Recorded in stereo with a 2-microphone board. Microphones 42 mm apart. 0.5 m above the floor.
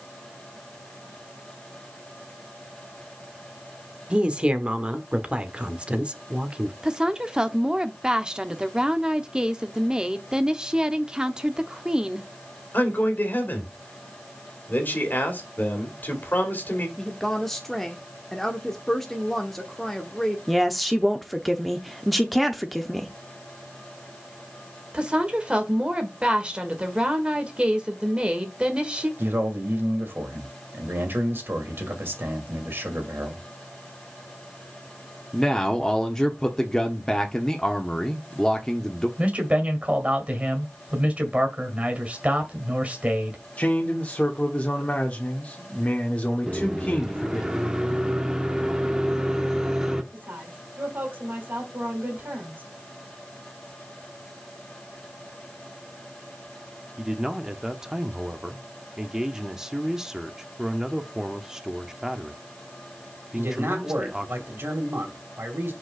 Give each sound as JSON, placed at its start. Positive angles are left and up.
{"t": 4.1, "sound": "a woman speaking", "side_deg": -25, "distance_m": 1.1}
{"t": 6.8, "sound": "a woman speaking", "side_deg": -20, "distance_m": 0.7}
{"t": 12.7, "sound": "a man speaking", "side_deg": 50, "distance_m": 2.5}
{"t": 17.0, "sound": "a woman speaking", "side_deg": 10, "distance_m": 1.0}
{"t": 20.5, "sound": "a woman speaking", "side_deg": 0, "distance_m": 0.7}
{"t": 24.9, "sound": "a woman speaking", "side_deg": -25, "distance_m": 1.9}
{"t": 29.2, "sound": "a man speaking", "side_deg": -65, "distance_m": 2.5}
{"t": 35.3, "sound": "a man speaking", "side_deg": 15, "distance_m": 0.9}
{"t": 39.2, "sound": "a man speaking", "side_deg": -35, "distance_m": 1.9}
{"t": 43.6, "sound": "a man speaking", "side_deg": 35, "distance_m": 1.2}
{"t": 46.5, "sound": "a microwave", "side_deg": -15, "distance_m": 1.0}
{"t": 50.1, "sound": "a woman speaking", "side_deg": -55, "distance_m": 3.0}
{"t": 57.0, "sound": "a man speaking", "side_deg": -15, "distance_m": 0.9}
{"t": 63.4, "sound": "a man speaking", "side_deg": -70, "distance_m": 2.5}